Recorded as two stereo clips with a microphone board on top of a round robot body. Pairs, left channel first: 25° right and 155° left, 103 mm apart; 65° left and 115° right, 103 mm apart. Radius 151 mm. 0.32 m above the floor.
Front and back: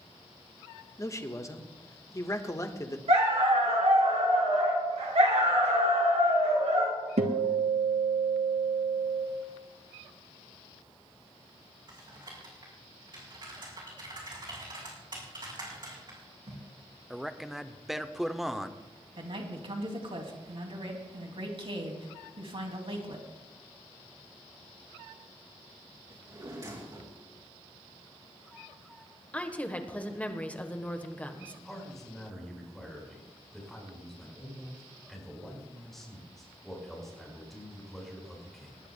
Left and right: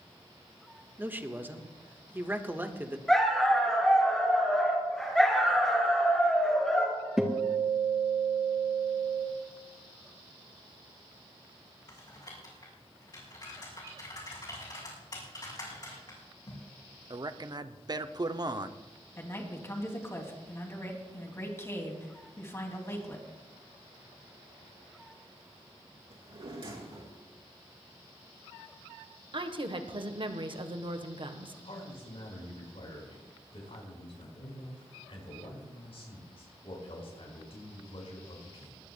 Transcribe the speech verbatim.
No, she wasn't. He recollected that... I reckon I'd better put him on. At night, we come to the cliff, and under it, in a great cave, we find a lakelet. I, too, had pleasant memories of the northern gums. Art is the matter you require of me, that I will lose my old life and the life of my sons, or else I will do the pleasure of the king.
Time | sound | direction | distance
1.0 | a man speaking | 55° right | 1.6 m
3.1 | a dog barking | 155° left | 2.5 m
7.2 | a guitar | 165° left | 1.8 m
11.9 | typing on a keyboard | 115° left | 5.5 m
17.1 | a man speaking | 115° right | 1.0 m
19.2 | a man speaking | 130° left | 3 m
26.1 | a drawer | 145° right | 4 m
29.3 | a woman speaking | 95° right | 1.5 m
31.6 | a man speaking | 65° left | 4.5 m